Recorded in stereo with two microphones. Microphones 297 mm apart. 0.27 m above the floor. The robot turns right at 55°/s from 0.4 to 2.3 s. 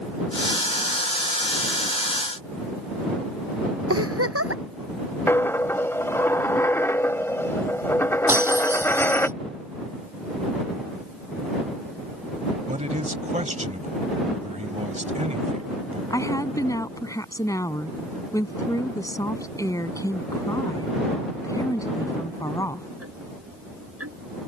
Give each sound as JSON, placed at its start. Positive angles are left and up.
{"t": 3.9, "sound": "a giggle", "side_deg": -50}
{"t": 5.3, "sound": "a dropped coin", "side_deg": 10}
{"t": 8.3, "sound": "breaking glass", "side_deg": -10}
{"t": 12.7, "sound": "a man speaking", "side_deg": -25}
{"t": 16.1, "sound": "a woman speaking", "side_deg": 10}
{"t": 23.0, "sound": "ticking", "side_deg": -50}